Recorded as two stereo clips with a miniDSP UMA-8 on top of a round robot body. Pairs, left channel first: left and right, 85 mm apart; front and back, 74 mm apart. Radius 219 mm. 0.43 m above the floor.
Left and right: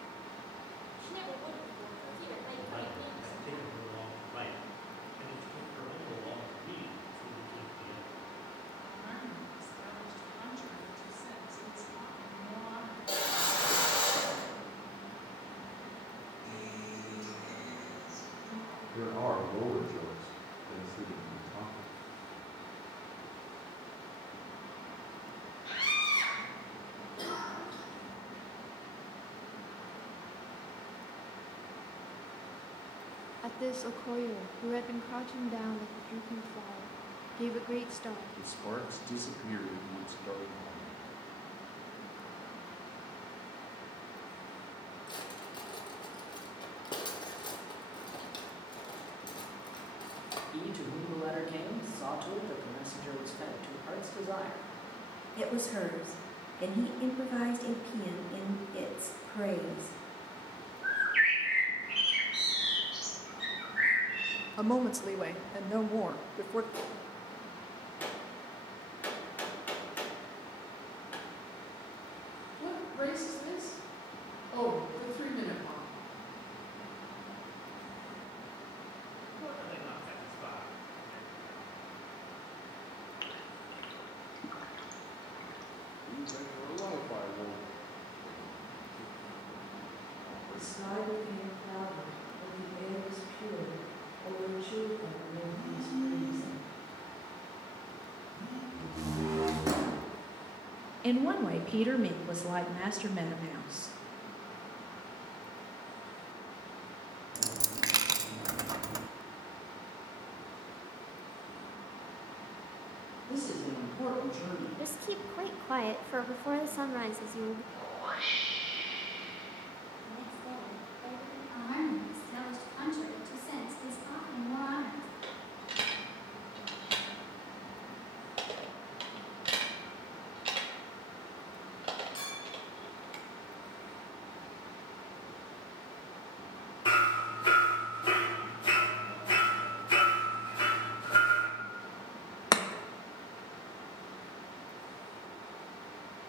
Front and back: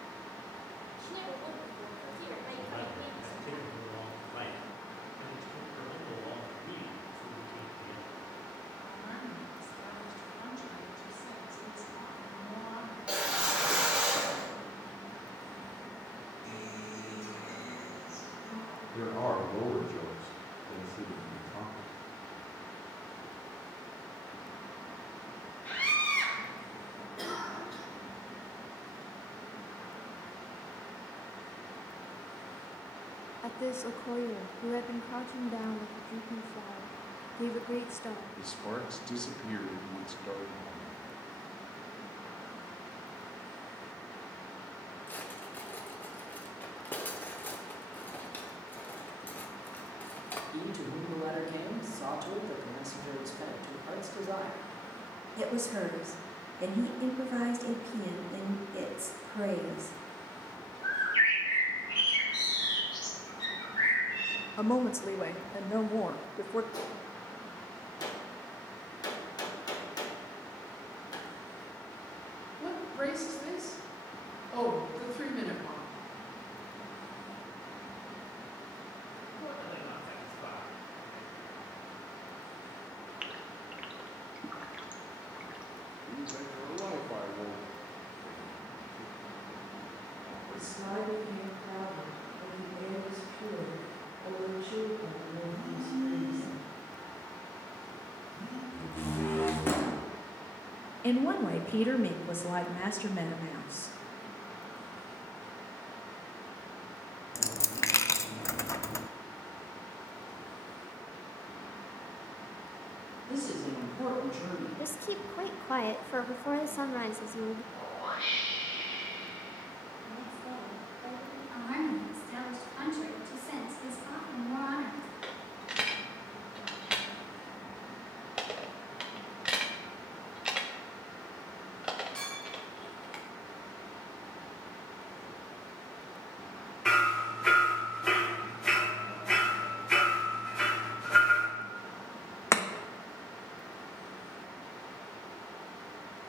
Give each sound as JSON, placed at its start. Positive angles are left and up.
{"t": 1.0, "sound": "a woman speaking", "azimuth_deg": -155, "distance_m": 2.0}
{"t": 2.6, "sound": "a man speaking", "azimuth_deg": -30, "distance_m": 3.5}
{"t": 8.8, "sound": "a woman speaking", "azimuth_deg": 0, "distance_m": 5.0}
{"t": 13.1, "sound": "a whoosh", "azimuth_deg": 105, "distance_m": 1.8}
{"t": 16.4, "sound": "a guitar", "azimuth_deg": -50, "distance_m": 2.5}
{"t": 18.9, "sound": "a man speaking", "azimuth_deg": -50, "distance_m": 3.0}
{"t": 25.6, "sound": "a scream", "azimuth_deg": 65, "distance_m": 3.5}
{"t": 27.2, "sound": "a cough", "azimuth_deg": 90, "distance_m": 3.5}
{"t": 33.4, "sound": "a woman speaking", "azimuth_deg": 15, "distance_m": 0.8}
{"t": 38.4, "sound": "a man speaking", "azimuth_deg": 65, "distance_m": 1.3}
{"t": 45.1, "sound": "a drawer", "azimuth_deg": 65, "distance_m": 1.1}
{"t": 50.5, "sound": "a man speaking", "azimuth_deg": -160, "distance_m": 2.0}
{"t": 55.4, "sound": "a woman speaking", "azimuth_deg": 150, "distance_m": 1.6}
{"t": 60.8, "sound": "a bird", "azimuth_deg": -5, "distance_m": 3.5}
{"t": 64.6, "sound": "a woman speaking", "azimuth_deg": -5, "distance_m": 0.8}
{"t": 66.7, "sound": "a gunshot", "azimuth_deg": 20, "distance_m": 1.7}
{"t": 72.6, "sound": "a woman speaking", "azimuth_deg": 85, "distance_m": 3.0}
{"t": 79.3, "sound": "a man speaking", "azimuth_deg": 0, "distance_m": 3.0}
{"t": 83.2, "sound": "a gasp", "azimuth_deg": 110, "distance_m": 1.2}
{"t": 86.0, "sound": "a man speaking", "azimuth_deg": 120, "distance_m": 1.2}
{"t": 90.5, "sound": "a woman speaking", "azimuth_deg": 170, "distance_m": 3.0}
{"t": 95.5, "sound": "a phone buzzing", "azimuth_deg": 140, "distance_m": 2.5}
{"t": 98.7, "sound": "a door slam", "azimuth_deg": -55, "distance_m": 1.3}
{"t": 101.0, "sound": "a woman speaking", "azimuth_deg": -25, "distance_m": 1.4}
{"t": 107.3, "sound": "a dropped coin", "azimuth_deg": -50, "distance_m": 0.5}
{"t": 113.3, "sound": "a woman speaking", "azimuth_deg": 135, "distance_m": 4.5}
{"t": 114.8, "sound": "a woman speaking", "azimuth_deg": -40, "distance_m": 0.8}
{"t": 117.7, "sound": "a whoosh", "azimuth_deg": -5, "distance_m": 2.0}
{"t": 120.0, "sound": "a woman speaking", "azimuth_deg": -150, "distance_m": 2.5}
{"t": 121.5, "sound": "a woman speaking", "azimuth_deg": 125, "distance_m": 4.5}
{"t": 125.2, "sound": "a dropped coin", "azimuth_deg": -100, "distance_m": 0.5}
{"t": 132.2, "sound": "a clink", "azimuth_deg": 75, "distance_m": 2.0}
{"t": 136.8, "sound": "hammering", "azimuth_deg": 80, "distance_m": 1.9}
{"t": 142.5, "sound": "chopping", "azimuth_deg": 50, "distance_m": 0.6}